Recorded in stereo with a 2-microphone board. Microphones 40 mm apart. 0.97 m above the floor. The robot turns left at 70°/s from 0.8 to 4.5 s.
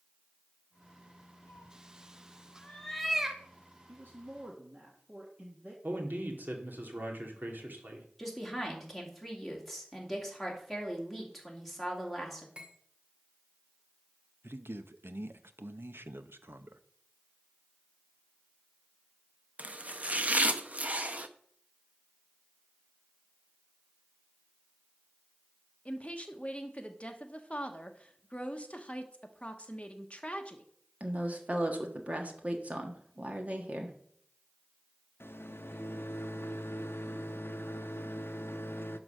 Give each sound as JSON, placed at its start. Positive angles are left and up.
{"t": 1.5, "sound": "a cat meowing", "side_deg": 60, "distance_m": 1.2}
{"t": 3.9, "sound": "a man speaking", "azimuth_deg": -105, "distance_m": 1.6}
{"t": 5.8, "sound": "a man speaking", "side_deg": -50, "distance_m": 2.0}
{"t": 8.2, "sound": "a woman speaking", "side_deg": 5, "distance_m": 2.5}
{"t": 12.6, "sound": "cutlery clinking", "side_deg": -25, "distance_m": 1.9}
{"t": 14.4, "sound": "a man speaking", "side_deg": -70, "distance_m": 0.7}
{"t": 19.6, "sound": "chopping", "side_deg": -35, "distance_m": 0.7}
{"t": 25.9, "sound": "a woman speaking", "side_deg": 30, "distance_m": 1.1}
{"t": 31.0, "sound": "a woman speaking", "side_deg": -35, "distance_m": 1.3}
{"t": 35.2, "sound": "a microwave", "side_deg": 75, "distance_m": 0.7}